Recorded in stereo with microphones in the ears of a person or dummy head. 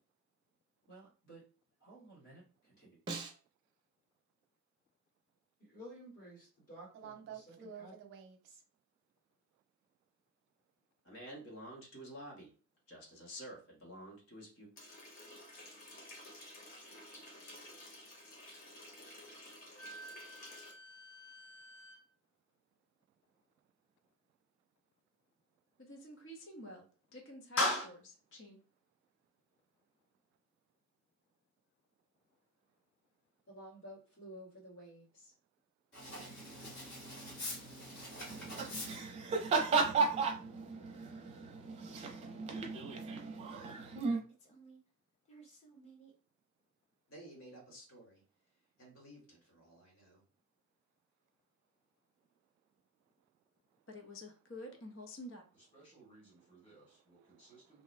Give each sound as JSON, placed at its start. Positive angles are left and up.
{"t": 0.9, "sound": "a man speaking", "side_deg": 80, "distance_m": 1.0}
{"t": 3.1, "sound": "a snare drum", "side_deg": -25, "distance_m": 0.6}
{"t": 5.6, "sound": "a man speaking", "side_deg": 50, "distance_m": 1.5}
{"t": 6.9, "sound": "a woman speaking", "side_deg": -60, "distance_m": 0.6}
{"t": 11.1, "sound": "a man speaking", "side_deg": 65, "distance_m": 1.0}
{"t": 14.8, "sound": "a running tap", "side_deg": 50, "distance_m": 0.8}
{"t": 19.7, "sound": "a flute", "side_deg": 60, "distance_m": 0.8}
{"t": 25.8, "sound": "a woman speaking", "side_deg": 50, "distance_m": 0.6}
{"t": 27.6, "sound": "a clap", "side_deg": 75, "distance_m": 1.9}
{"t": 33.5, "sound": "a woman speaking", "side_deg": 70, "distance_m": 1.4}
{"t": 35.9, "sound": "writing", "side_deg": 60, "distance_m": 1.8}
{"t": 38.3, "sound": "laughter", "side_deg": -30, "distance_m": 0.6}
{"t": 44.3, "sound": "a woman speaking", "side_deg": 35, "distance_m": 0.8}
{"t": 47.1, "sound": "a man speaking", "side_deg": 75, "distance_m": 1.6}
{"t": 53.9, "sound": "a woman speaking", "side_deg": 60, "distance_m": 0.6}
{"t": 55.5, "sound": "a man speaking", "side_deg": 35, "distance_m": 1.7}